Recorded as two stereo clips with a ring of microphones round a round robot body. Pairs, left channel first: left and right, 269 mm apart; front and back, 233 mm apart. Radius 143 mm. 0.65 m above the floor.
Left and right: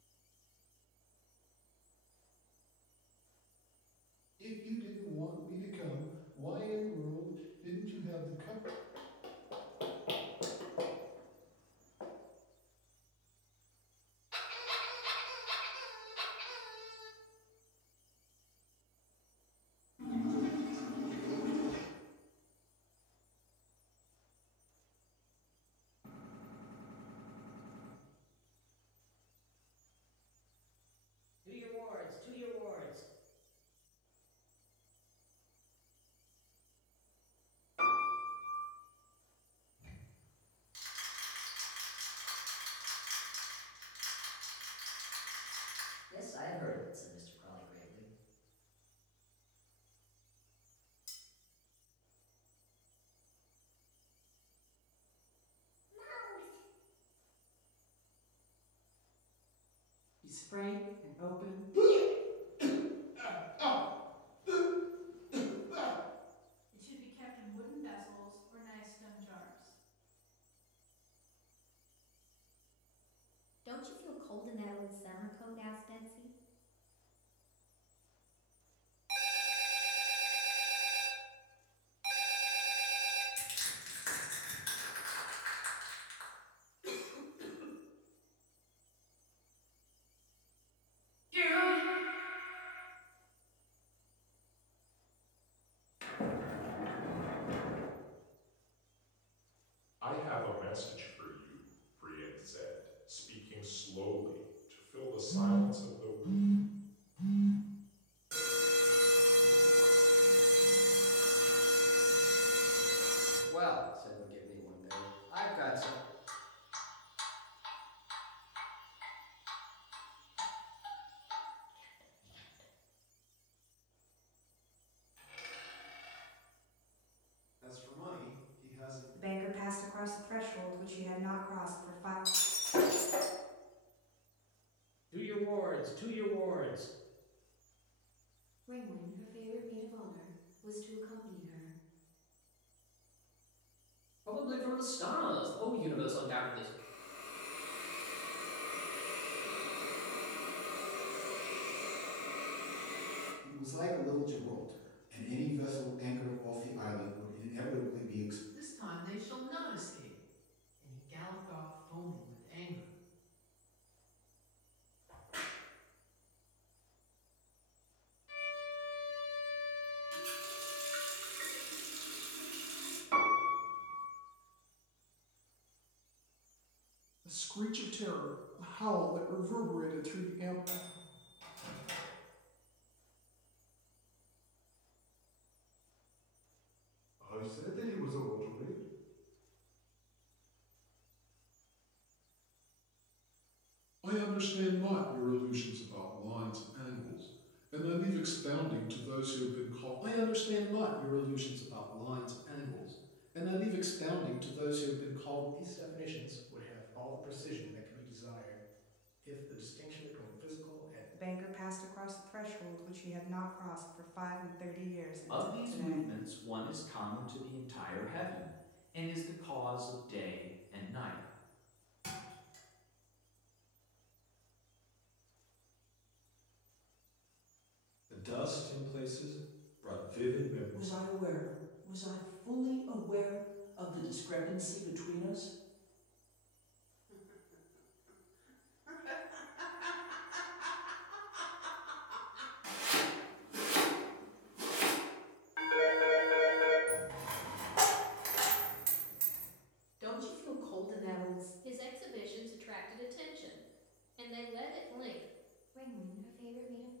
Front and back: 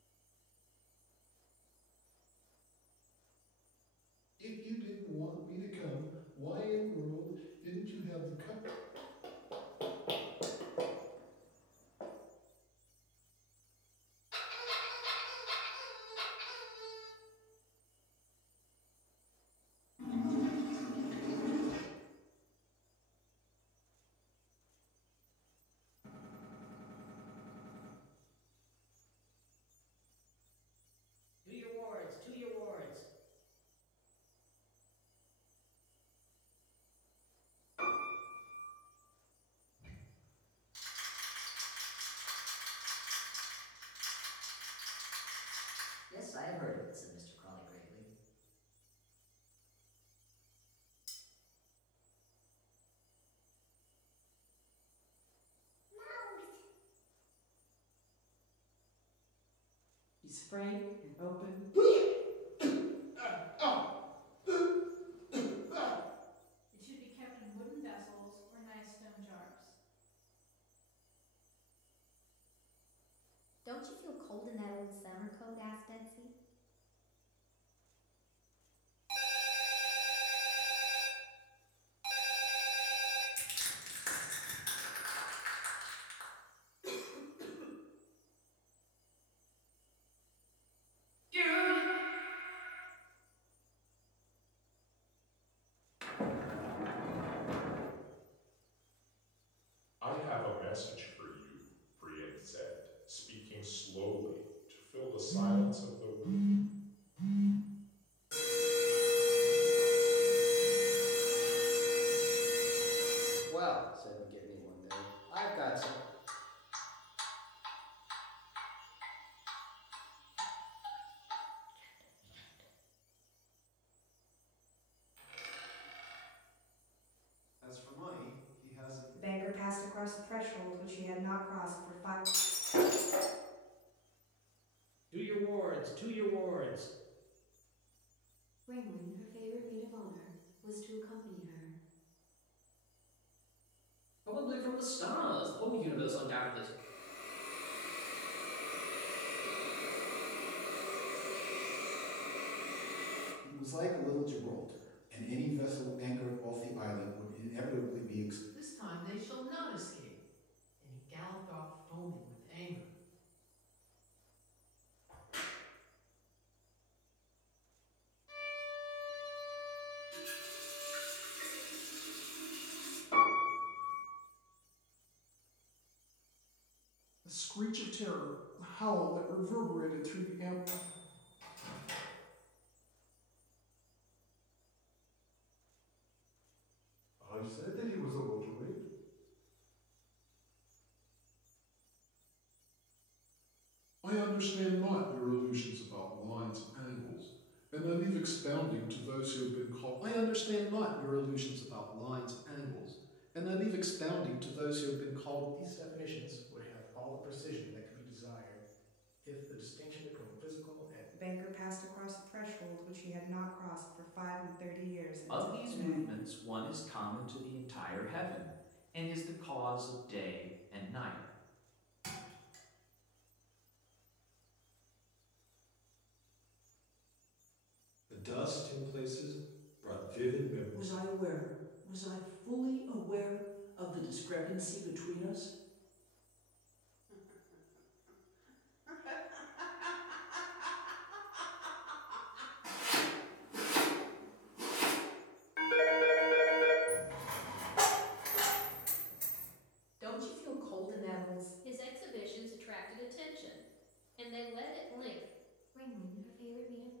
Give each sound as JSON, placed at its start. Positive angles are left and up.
{"t": 4.4, "sound": "a man speaking", "azimuth_deg": 5, "distance_m": 1.8}
{"t": 8.6, "sound": "running footsteps", "azimuth_deg": 165, "distance_m": 0.7}
{"t": 14.3, "sound": "a squeak", "azimuth_deg": 0, "distance_m": 1.5}
{"t": 20.0, "sound": "a splash", "azimuth_deg": 50, "distance_m": 1.6}
{"t": 26.0, "sound": "a gunshot", "azimuth_deg": 15, "distance_m": 1.6}
{"t": 31.4, "sound": "a man speaking", "azimuth_deg": -15, "distance_m": 1.4}
{"t": 37.8, "sound": "a piano", "azimuth_deg": -25, "distance_m": 1.0}
{"t": 39.8, "sound": "ticking", "azimuth_deg": -110, "distance_m": 1.3}
{"t": 46.1, "sound": "a man speaking", "azimuth_deg": 15, "distance_m": 1.8}
{"t": 51.1, "sound": "cutlery clinking", "azimuth_deg": 40, "distance_m": 1.0}
{"t": 55.9, "sound": "a child speaking", "azimuth_deg": 40, "distance_m": 1.0}
{"t": 60.2, "sound": "a woman speaking", "azimuth_deg": 50, "distance_m": 0.6}
{"t": 61.7, "sound": "a shout", "azimuth_deg": 50, "distance_m": 1.2}
{"t": 66.7, "sound": "a woman speaking", "azimuth_deg": -120, "distance_m": 1.1}
{"t": 73.7, "sound": "a woman speaking", "azimuth_deg": 55, "distance_m": 0.5}
{"t": 79.1, "sound": "a ringtone", "azimuth_deg": -115, "distance_m": 0.6}
{"t": 83.4, "sound": "crushing", "azimuth_deg": 50, "distance_m": 1.0}
{"t": 86.8, "sound": "a cough", "azimuth_deg": 75, "distance_m": 0.9}
{"t": 91.3, "sound": "singing", "azimuth_deg": -170, "distance_m": 1.4}
{"t": 96.0, "sound": "a sliding door", "azimuth_deg": 95, "distance_m": 0.5}
{"t": 100.0, "sound": "a man speaking", "azimuth_deg": 55, "distance_m": 1.3}
{"t": 105.3, "sound": "a phone buzzing", "azimuth_deg": 50, "distance_m": 0.8}
{"t": 108.3, "sound": "an alarm", "azimuth_deg": -45, "distance_m": 1.0}
{"t": 113.5, "sound": "a man speaking", "azimuth_deg": 65, "distance_m": 0.7}
{"t": 114.9, "sound": "dripping", "azimuth_deg": 40, "distance_m": 1.3}
{"t": 121.7, "sound": "whispering", "azimuth_deg": 160, "distance_m": 0.8}
{"t": 125.2, "sound": "a dropped coin", "azimuth_deg": 175, "distance_m": 1.0}
{"t": 127.6, "sound": "a man speaking", "azimuth_deg": -10, "distance_m": 1.5}
{"t": 129.2, "sound": "a woman speaking", "azimuth_deg": -60, "distance_m": 0.8}
{"t": 132.2, "sound": "breaking glass", "azimuth_deg": 55, "distance_m": 1.2}
{"t": 135.1, "sound": "a man speaking", "azimuth_deg": 150, "distance_m": 0.8}
{"t": 138.7, "sound": "a woman speaking", "azimuth_deg": -65, "distance_m": 1.1}
{"t": 144.3, "sound": "a man speaking", "azimuth_deg": 15, "distance_m": 1.5}
{"t": 146.8, "sound": "a hiss", "azimuth_deg": 55, "distance_m": 0.5}
{"t": 153.4, "sound": "a man speaking", "azimuth_deg": 40, "distance_m": 1.6}
{"t": 158.5, "sound": "a woman speaking", "azimuth_deg": -85, "distance_m": 1.3}
{"t": 165.1, "sound": "a crack", "azimuth_deg": -10, "distance_m": 0.7}
{"t": 168.3, "sound": "a violin", "azimuth_deg": 70, "distance_m": 0.6}
{"t": 170.1, "sound": "a running tap", "azimuth_deg": -85, "distance_m": 0.6}
{"t": 173.1, "sound": "a piano", "azimuth_deg": -70, "distance_m": 0.7}
{"t": 177.2, "sound": "a woman speaking", "azimuth_deg": -45, "distance_m": 0.6}
{"t": 180.7, "sound": "a microwave", "azimuth_deg": -35, "distance_m": 0.8}
{"t": 187.2, "sound": "a man speaking", "azimuth_deg": -60, "distance_m": 1.2}
{"t": 194.0, "sound": "a man speaking", "azimuth_deg": -70, "distance_m": 0.8}
{"t": 200.0, "sound": "a man speaking", "azimuth_deg": 80, "distance_m": 0.6}
{"t": 205.5, "sound": "a man speaking", "azimuth_deg": -65, "distance_m": 1.1}
{"t": 211.1, "sound": "a woman speaking", "azimuth_deg": 180, "distance_m": 0.6}
{"t": 215.3, "sound": "a man speaking", "azimuth_deg": 85, "distance_m": 1.1}
{"t": 222.0, "sound": "a thud", "azimuth_deg": -160, "distance_m": 0.7}
{"t": 228.1, "sound": "a man speaking", "azimuth_deg": 40, "distance_m": 1.0}
{"t": 230.7, "sound": "a woman speaking", "azimuth_deg": -165, "distance_m": 1.1}
{"t": 237.1, "sound": "laughter", "azimuth_deg": -140, "distance_m": 1.2}
{"t": 242.6, "sound": "chopping", "azimuth_deg": -90, "distance_m": 0.6}
{"t": 245.6, "sound": "a phone ringing", "azimuth_deg": 50, "distance_m": 0.9}
{"t": 246.9, "sound": "a dropped coin", "azimuth_deg": -85, "distance_m": 0.9}
{"t": 250.0, "sound": "a woman speaking", "azimuth_deg": 70, "distance_m": 1.2}
{"t": 251.6, "sound": "a woman speaking", "azimuth_deg": -35, "distance_m": 0.6}
{"t": 255.7, "sound": "a woman speaking", "azimuth_deg": 5, "distance_m": 1.7}